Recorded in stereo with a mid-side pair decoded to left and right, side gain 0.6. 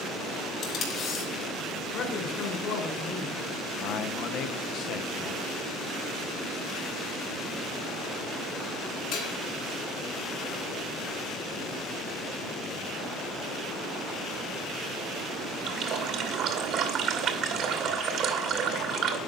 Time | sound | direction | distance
0.6 | tape being pulled | 60° left | 3 m
1.9 | a man speaking | 50° left | 3 m
3.8 | a man speaking | 70° left | 0.8 m
9.1 | a bell | 70° left | 1.3 m
15.7 | a running tap | 55° right | 1.2 m